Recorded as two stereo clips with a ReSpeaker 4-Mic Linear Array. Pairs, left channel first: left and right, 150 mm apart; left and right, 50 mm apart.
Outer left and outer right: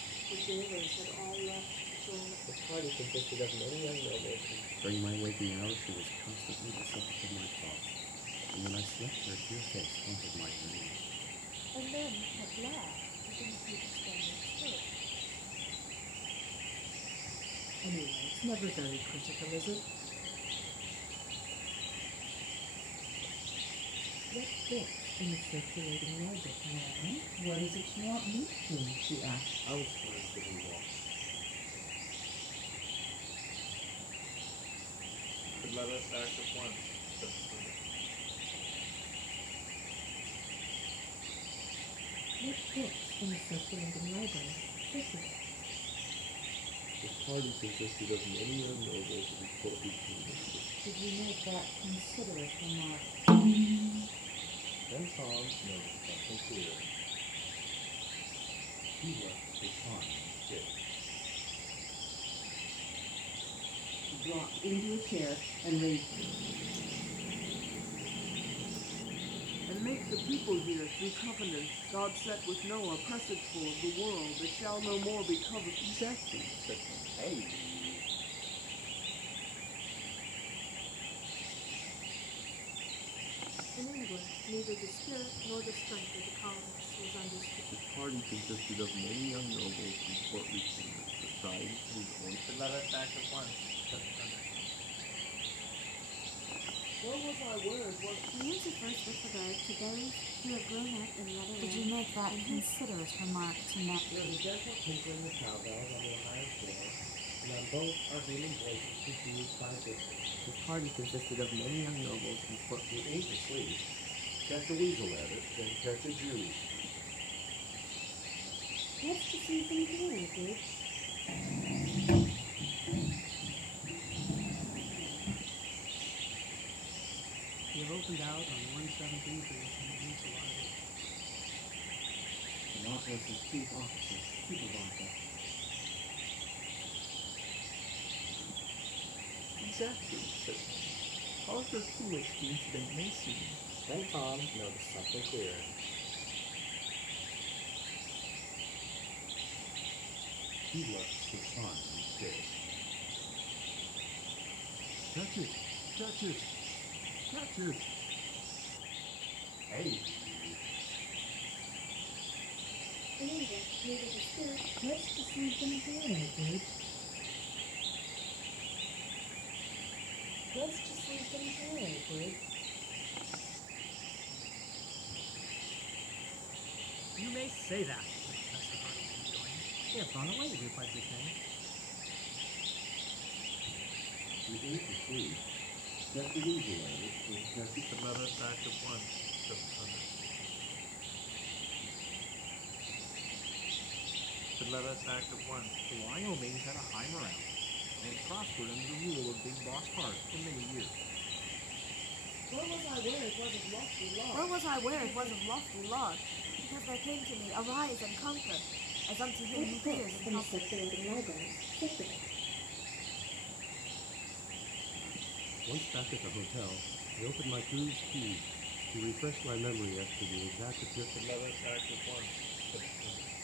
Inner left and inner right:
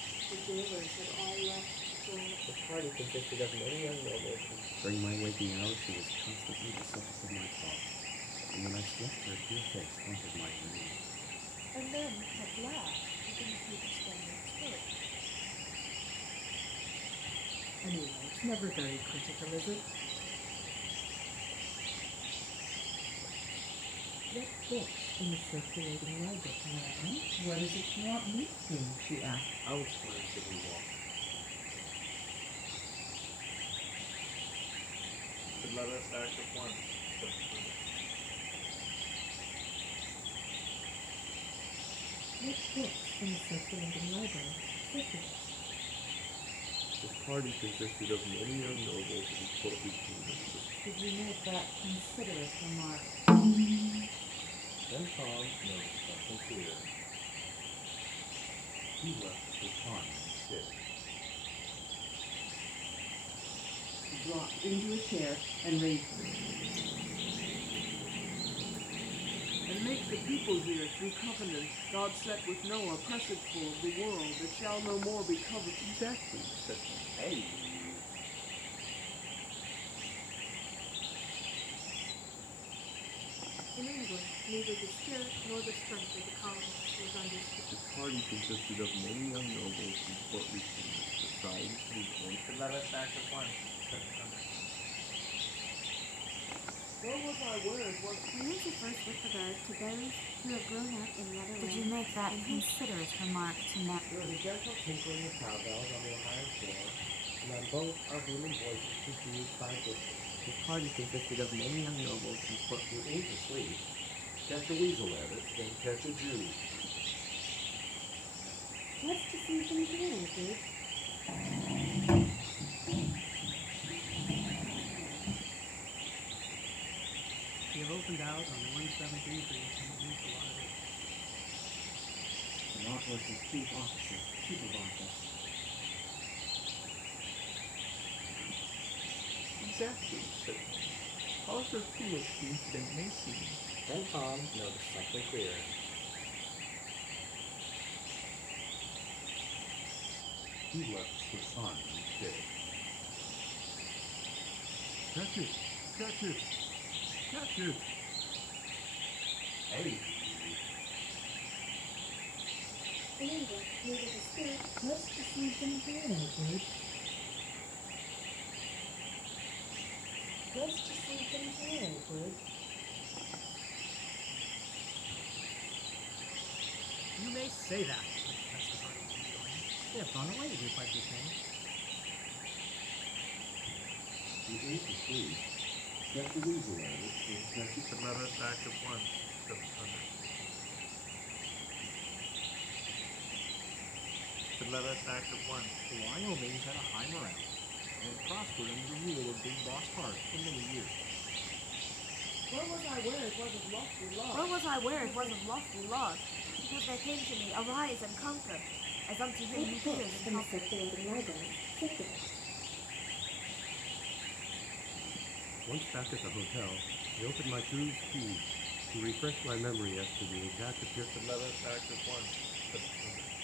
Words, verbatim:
Because she doesn't any young motion. During my waking hours, she was constantly the subject of my thoughts. And when I slept, her dear face haunted my dreams. And then, at last, you can see the standard spirit. Anyway, it's never very critical, is it? That book in the circulating notebook, Mary. What is it you want me to? She asked. I was trying to be walk. Let us act at once. What books in the circulating library? The party consisted of many young nobles and courtly kingdoms. Did you make that considerate remark? Then Tom noticed something clear. He left the charm instead. Dropped into a chair and raised it. And make the people here through covenant God set with Noah precedent of the world that shall no more be covered. Exactly, said Hey. In England, neither the spirit nor the strength of the colonists was understood. The party consisted of many young nobles and courtly kingdoms, besides his own. Let us act at once. What was my word? What was the first with regard to those who have grown up in Netherlands? Did you make that considerate remark to Matt? There was a gentle tinkling of cowbells on the iron floor, and on both our booming voices confused by distance. The party consisted of many young nobles and court who ate to sleep, catch a weasel at it, then catch a Jew. What's the same thing, dude? You opened out on one seventeen, so you can use a lot of it. Not was the chief officer, supervisor. Exactly. But Hollister's foolish incident may seem. Then Tom noticed something clear. He left the sun instead. Catch it! Catch it! Catch it! Hey! In England, neither the spirit. Let's just leave them here, dude. Let's just leave them here, dude. You may say that, but that's the part of what you're doing. Yeah, found a way to do quite the thing. You ate the food. That's the reason, Eric. You can let us act at once. Should let us act at once. The Wyomings had a high morale, and prospered under the rule of Big Boss Hart for many years. Where was I where it wasn't lofty log? Where was I where it wasn't lofty log? Because there came to me, arise and conquer, as unto him who fears and conquers. Once back at the hotel, I opened my crew's keys to refresh my memory as to the exact appearance of leather act at once.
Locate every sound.
0.3 s a woman speaking: 20° left (ahead or behind), 6.5 m; by 2.4 s 15° left (ahead or behind), 5.5 m
2.5 s a man speaking: 25° left (ahead or behind), 3.5 m
4.8 s a man speaking: 15° right (ahead or behind), 2 m
11.7 s a woman speaking: 40° right (ahead or behind), 5 m
17.8 s a woman speaking: 25° right (ahead or behind), 2 m
24.3 s a woman speaking: 60° right (ahead or behind), 3 m
26.6 s a woman speaking: 30° left (ahead or behind), 8 m
29.6 s a man speaking: 35° right (ahead or behind), 4.5 m
35.6 s a man speaking: centre (ahead or behind), 4 m
42.4 s a woman speaking: 15° right (ahead or behind), 5 m
47.0 s a man speaking: 50° right (ahead or behind), 2.5 m
50.8 s a woman speaking: 35° right (ahead or behind), 3 m
53.3 s a snare drum: 25° right (ahead or behind), 0.9 m
54.9 s a man speaking: 10° right (ahead or behind), 3.5 m
59.0 s a man speaking: 70° right (ahead or behind), 4 m
64.1 s a woman speaking: 20° left (ahead or behind), 3 m
66.1 s a running tap: 5° right (ahead or behind), 8.5 m
69.7 s a woman speaking: 10° left (ahead or behind), 1.4 m
75.8 s a man speaking: 25° right (ahead or behind), 2.5 m
77.2 s a man speaking: centre (ahead or behind), 8.5 m
83.8 s a woman speaking: 25° left (ahead or behind), 1.7 m
87.7 s a man speaking: 5° right (ahead or behind), 1.4 m
92.5 s a man speaking: 5° right (ahead or behind), 9 m
97.0 s a woman speaking: 35° left (ahead or behind), 6 m
98.3 s a woman speaking: 30° left (ahead or behind), 1.5 m
101.6 s a woman speaking: 30° right (ahead or behind), 1.4 m
104.1 s a man speaking: 75° right (ahead or behind), 4 m
110.5 s a man speaking: 20° right (ahead or behind), 1.3 m
112.9 s a man speaking: 15° right (ahead or behind), 8 m
119.0 s a woman speaking: 30° left (ahead or behind), 2.5 m
121.3 s a sliding door: 60° left (ahead or behind), 1.8 m
127.7 s a man speaking: 25° right (ahead or behind), 1.7 m
132.7 s a man speaking: 15° left (ahead or behind), 3 m
139.6 s a man speaking: 20° right (ahead or behind), 3.5 m
143.9 s a man speaking: 25° right (ahead or behind), 3.5 m
150.7 s a man speaking: 65° right (ahead or behind), 4 m
155.1 s a man speaking: 30° right (ahead or behind), 1.2 m
159.7 s a man speaking: 20° right (ahead or behind), 8 m
163.2 s a woman speaking: 50° right (ahead or behind), 5 m
164.8 s a woman speaking: centre (ahead or behind), 3 m
170.5 s a woman speaking: 20° right (ahead or behind), 4 m
177.2 s a man speaking: centre (ahead or behind), 1.6 m
179.9 s a man speaking: 15° right (ahead or behind), 1.7 m
184.5 s a man speaking: 15° left (ahead or behind), 4.5 m
187.9 s a man speaking: 35° right (ahead or behind), 1.5 m
194.6 s a man speaking: 20° right (ahead or behind), 1.8 m
195.9 s a man speaking: centre (ahead or behind), 1.1 m
202.5 s a woman speaking: 45° right (ahead or behind), 4.5 m
204.3 s a woman speaking: 20° right (ahead or behind), 1.2 m
209.5 s a woman speaking: 25° right (ahead or behind), 4 m
215.7 s a man speaking: 35° right (ahead or behind), 1.2 m
221.2 s a man speaking: 60° right (ahead or behind), 3 m